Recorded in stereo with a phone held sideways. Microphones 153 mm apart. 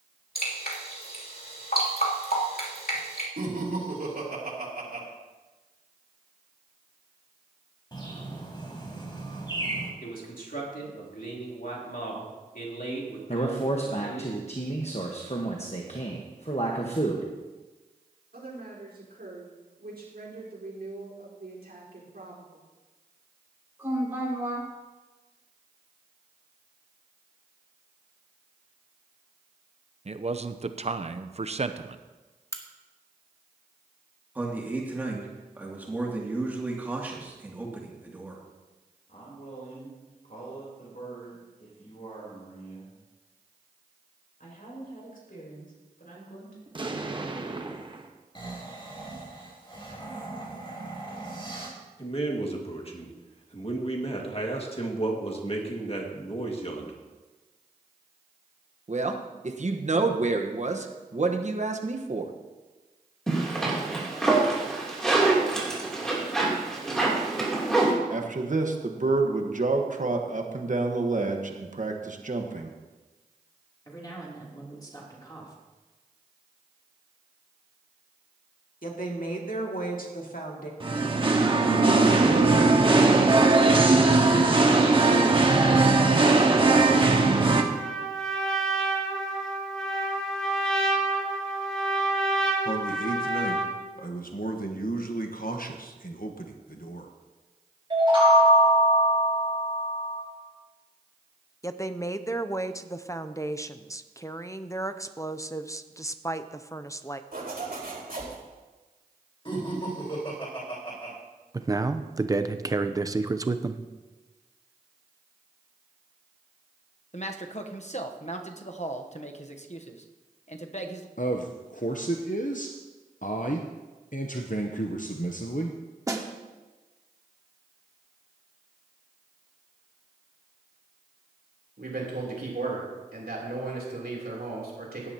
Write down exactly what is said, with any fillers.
They were forced back to the teeming source from whence they came, for lack of food. Other matters occurred which rendered the renewal of the attack improbable. It wasn't the time for sentiment. On the eighth night, I was more than usually cautious in opening the door. I'm willing. Call it the bird if you are, Maria. I haven't had experience, but I'm going to. A man was approaching, and when we met, I asked him what was making that noise yonder. Well, if you know where he was, what did you ask me for? After this, the bird would jog trot up and down the ledge and practice jumping. Every now and then, one would stop to cough. Yet they made their way to the fountain. On the eighth night, I was more than usually cautious in opening the door. Yet they made their way to the foundations, carrying their explosives despite the furnace light. But now the dead had carried their secrets with them. The master cook himself mounted to the hall to make his excuses, and to beg his... Of course it is, I, answered Vancouver submissively. We've been told to keep order, and that no one is to leave their homes or take a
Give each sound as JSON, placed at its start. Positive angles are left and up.
{"t": 0.3, "sound": "dripping", "side_deg": 75, "distance_m": 3.0}
{"t": 3.4, "sound": "laughter", "side_deg": -70, "distance_m": 3.0}
{"t": 7.9, "sound": "a bird", "side_deg": 30, "distance_m": 2.5}
{"t": 10.0, "sound": "a man speaking", "side_deg": 70, "distance_m": 3.0}
{"t": 13.3, "sound": "a man speaking", "side_deg": 45, "distance_m": 1.2}
{"t": 18.3, "sound": "a woman speaking", "side_deg": -85, "distance_m": 4.5}
{"t": 23.8, "sound": "a woman speaking", "side_deg": -15, "distance_m": 6.0}
{"t": 30.1, "sound": "a man speaking", "side_deg": -45, "distance_m": 0.6}
{"t": 32.5, "sound": "a crack", "side_deg": 20, "distance_m": 1.2}
{"t": 34.4, "sound": "a man speaking", "side_deg": -10, "distance_m": 2.5}
{"t": 39.1, "sound": "a man speaking", "side_deg": 60, "distance_m": 3.5}
{"t": 44.4, "sound": "a woman speaking", "side_deg": 65, "distance_m": 5.0}
{"t": 46.7, "sound": "an explosion", "side_deg": -30, "distance_m": 1.1}
{"t": 48.4, "sound": "snoring", "side_deg": 30, "distance_m": 4.5}
{"t": 52.0, "sound": "a man speaking", "side_deg": 40, "distance_m": 1.9}
{"t": 58.9, "sound": "a man speaking", "side_deg": -50, "distance_m": 1.2}
{"t": 63.3, "sound": "a zipper", "side_deg": 5, "distance_m": 3.0}
{"t": 68.1, "sound": "a man speaking", "side_deg": -55, "distance_m": 1.3}
{"t": 73.8, "sound": "a man speaking", "side_deg": 25, "distance_m": 3.0}
{"t": 78.8, "sound": "a woman speaking", "side_deg": 65, "distance_m": 2.0}
{"t": 80.8, "sound": "singing", "side_deg": -35, "distance_m": 1.2}
{"t": 87.7, "sound": "a trumpet", "side_deg": 5, "distance_m": 2.0}
{"t": 92.7, "sound": "a man speaking", "side_deg": 70, "distance_m": 1.2}
{"t": 97.9, "sound": "a chime", "side_deg": -35, "distance_m": 5.0}
{"t": 101.6, "sound": "a woman speaking", "side_deg": 20, "distance_m": 0.5}
{"t": 107.3, "sound": "a zipper", "side_deg": -75, "distance_m": 4.0}
{"t": 109.5, "sound": "laughter", "side_deg": 40, "distance_m": 6.0}
{"t": 111.5, "sound": "a man speaking", "side_deg": -25, "distance_m": 0.6}
{"t": 117.1, "sound": "a man speaking", "side_deg": 50, "distance_m": 0.9}
{"t": 121.2, "sound": "a man speaking", "side_deg": 60, "distance_m": 0.7}
{"t": 126.1, "sound": "a snare drum", "side_deg": -20, "distance_m": 1.2}
{"t": 131.8, "sound": "a man speaking", "side_deg": -85, "distance_m": 3.0}